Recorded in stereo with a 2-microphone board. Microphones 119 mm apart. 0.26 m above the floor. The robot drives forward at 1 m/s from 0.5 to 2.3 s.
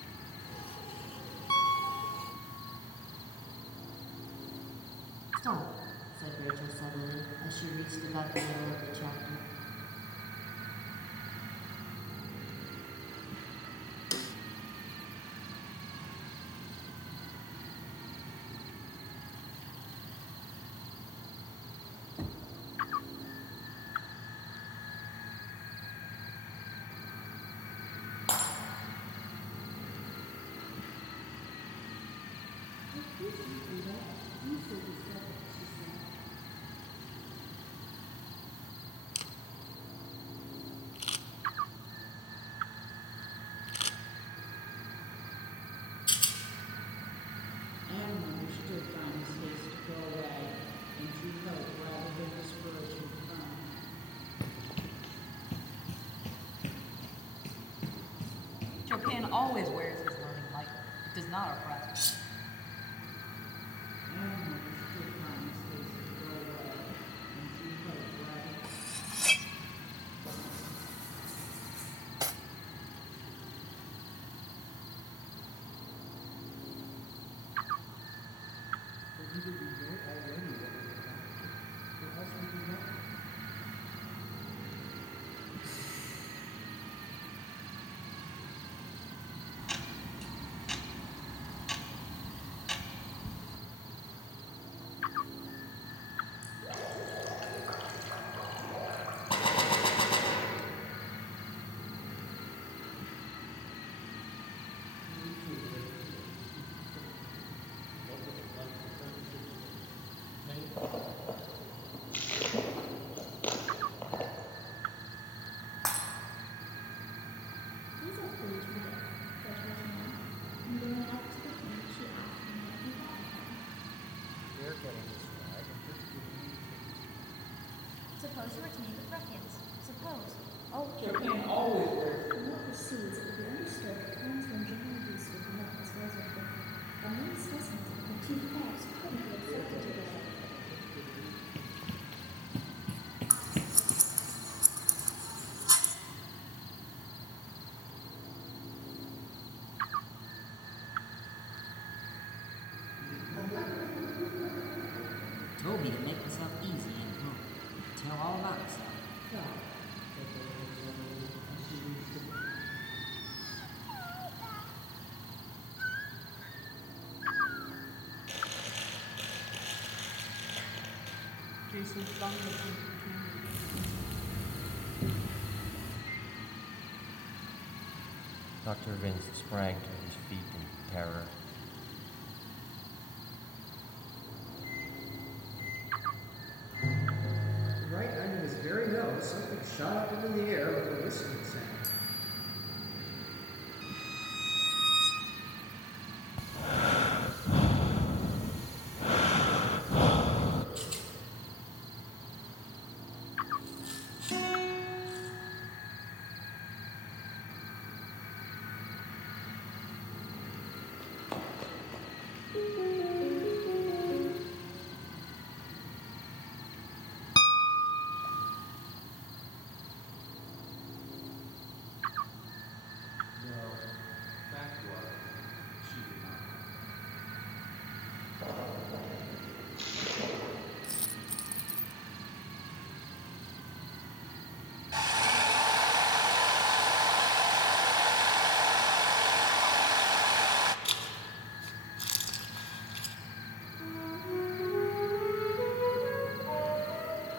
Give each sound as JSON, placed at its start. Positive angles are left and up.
{"t": 1.5, "sound": "a piano", "side_deg": 35, "distance_m": 1.6}
{"t": 5.4, "sound": "a woman speaking", "side_deg": -40, "distance_m": 2.5}
{"t": 8.4, "sound": "a snare drum", "side_deg": -20, "distance_m": 3.0}
{"t": 14.1, "sound": "a snare drum", "side_deg": 30, "distance_m": 0.6}
{"t": 22.2, "sound": "knocking", "side_deg": -20, "distance_m": 1.0}
{"t": 28.3, "sound": "breaking glass", "side_deg": 55, "distance_m": 4.5}
{"t": 32.9, "sound": "a woman speaking", "side_deg": -45, "distance_m": 2.5}
{"t": 39.1, "sound": "a camera shutter", "side_deg": 60, "distance_m": 0.6}
{"t": 46.1, "sound": "a rattle", "side_deg": 40, "distance_m": 1.6}
{"t": 47.9, "sound": "a woman speaking", "side_deg": -40, "distance_m": 3.5}
{"t": 54.4, "sound": "running footsteps", "side_deg": 30, "distance_m": 1.2}
{"t": 58.9, "sound": "a woman speaking", "side_deg": 5, "distance_m": 2.0}
{"t": 62.0, "sound": "cutlery clinking", "side_deg": -35, "distance_m": 0.8}
{"t": 64.1, "sound": "a woman speaking", "side_deg": 20, "distance_m": 3.0}
{"t": 68.6, "sound": "cutlery clinking", "side_deg": 5, "distance_m": 0.7}
{"t": 70.2, "sound": "tearing paper", "side_deg": -10, "distance_m": 10.0}
{"t": 72.2, "sound": "cutlery clinking", "side_deg": -30, "distance_m": 0.6}
{"t": 79.2, "sound": "a man speaking", "side_deg": 45, "distance_m": 4.5}
{"t": 85.6, "sound": "breathing", "side_deg": -35, "distance_m": 9.0}
{"t": 89.6, "sound": "ticking", "side_deg": 5, "distance_m": 1.5}
{"t": 96.4, "sound": "dripping", "side_deg": -50, "distance_m": 3.5}
{"t": 99.3, "sound": "a gunshot", "side_deg": 45, "distance_m": 2.0}
{"t": 105.1, "sound": "a man speaking", "side_deg": -10, "distance_m": 7.0}
{"t": 110.8, "sound": "a splash", "side_deg": 15, "distance_m": 2.5}
{"t": 115.8, "sound": "breaking glass", "side_deg": 5, "distance_m": 5.0}
{"t": 118.0, "sound": "a woman speaking", "side_deg": 45, "distance_m": 4.5}
{"t": 124.6, "sound": "a man speaking", "side_deg": -20, "distance_m": 1.1}
{"t": 128.2, "sound": "a woman speaking", "side_deg": -5, "distance_m": 1.7}
{"t": 131.0, "sound": "a woman speaking", "side_deg": -65, "distance_m": 9.0}
{"t": 132.3, "sound": "a woman speaking", "side_deg": -65, "distance_m": 5.0}
{"t": 138.1, "sound": "a woman speaking", "side_deg": 30, "distance_m": 6.0}
{"t": 139.5, "sound": "a man speaking", "side_deg": -60, "distance_m": 4.0}
{"t": 141.6, "sound": "running footsteps", "side_deg": -65, "distance_m": 1.8}
{"t": 143.3, "sound": "scissors", "side_deg": -30, "distance_m": 1.0}
{"t": 153.0, "sound": "laughter", "side_deg": -10, "distance_m": 7.5}
{"t": 155.6, "sound": "a man speaking", "side_deg": 45, "distance_m": 1.9}
{"t": 159.2, "sound": "a woman speaking", "side_deg": -55, "distance_m": 5.0}
{"t": 162.3, "sound": "singing", "side_deg": 10, "distance_m": 1.1}
{"t": 168.3, "sound": "chewing", "side_deg": -65, "distance_m": 3.5}
{"t": 171.7, "sound": "a woman speaking", "side_deg": -20, "distance_m": 1.1}
{"t": 173.4, "sound": "a thud", "side_deg": -60, "distance_m": 3.5}
{"t": 176.1, "sound": "a microwave", "side_deg": -35, "distance_m": 2.0}
{"t": 178.7, "sound": "a man speaking", "side_deg": 15, "distance_m": 0.9}
{"t": 184.3, "sound": "a microwave", "side_deg": 45, "distance_m": 5.0}
{"t": 187.8, "sound": "a man speaking", "side_deg": -25, "distance_m": 4.5}
{"t": 191.8, "sound": "a chime", "side_deg": 80, "distance_m": 4.0}
{"t": 193.8, "sound": "a violin", "side_deg": 0, "distance_m": 1.4}
{"t": 196.4, "sound": "breathing", "side_deg": 55, "distance_m": 0.5}
{"t": 200.8, "sound": "a rattle", "side_deg": -5, "distance_m": 3.0}
{"t": 204.3, "sound": "a guitar", "side_deg": -30, "distance_m": 6.0}
{"t": 211.0, "sound": "running footsteps", "side_deg": 0, "distance_m": 5.0}
{"t": 212.5, "sound": "a piano", "side_deg": 85, "distance_m": 2.5}
{"t": 217.4, "sound": "a piano", "side_deg": 30, "distance_m": 0.6}
{"t": 223.4, "sound": "a man speaking", "side_deg": 0, "distance_m": 9.5}
{"t": 228.4, "sound": "a splash", "side_deg": -50, "distance_m": 5.5}
{"t": 230.8, "sound": "a dropped coin", "side_deg": 5, "distance_m": 0.6}
{"t": 234.9, "sound": "a drill", "side_deg": -35, "distance_m": 0.7}
{"t": 240.8, "sound": "a zipper", "side_deg": 55, "distance_m": 1.4}
{"t": 243.8, "sound": "a flute", "side_deg": 20, "distance_m": 4.5}